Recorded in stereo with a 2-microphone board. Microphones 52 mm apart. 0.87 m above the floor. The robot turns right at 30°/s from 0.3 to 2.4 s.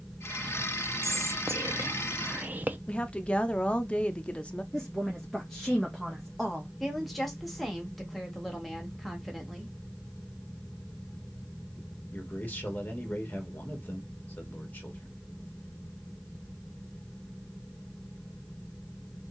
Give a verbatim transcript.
Student reading. We have to gather all day to get as much. This woman has brought shame upon us all. Galen's just the same, declared the little man confidently. Your Grace shall at any rate have one of them, said Lord Chiltern.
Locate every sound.
1.0 s whispering: 75° right, 0.8 m; by 2.8 s 35° right, 0.8 m
2.9 s a woman speaking: 20° left (ahead or behind), 0.6 m
4.7 s a woman speaking: 5° right (ahead or behind), 1.1 m
6.8 s a woman speaking: centre (ahead or behind), 1.7 m
12.1 s a man speaking: 30° left (ahead or behind), 1.4 m